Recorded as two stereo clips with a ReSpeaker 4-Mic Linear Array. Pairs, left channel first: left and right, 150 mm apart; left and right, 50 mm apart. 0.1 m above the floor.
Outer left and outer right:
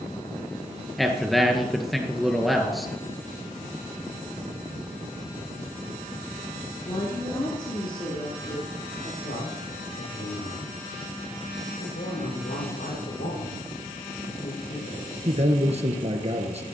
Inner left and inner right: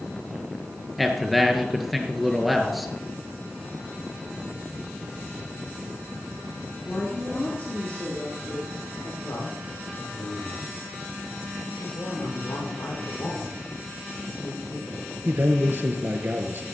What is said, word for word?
After that, he could think of little else. Why do you answer me so roughly? I trust. He's only recent like ours.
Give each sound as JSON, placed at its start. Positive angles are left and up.
{"t": 1.0, "sound": "a man speaking", "side_deg": 0, "distance_m": 1.8}
{"t": 6.8, "sound": "a woman speaking", "side_deg": 30, "distance_m": 4.0}
{"t": 9.2, "sound": "a man speaking", "side_deg": 75, "distance_m": 6.0}
{"t": 15.2, "sound": "a man speaking", "side_deg": -45, "distance_m": 1.7}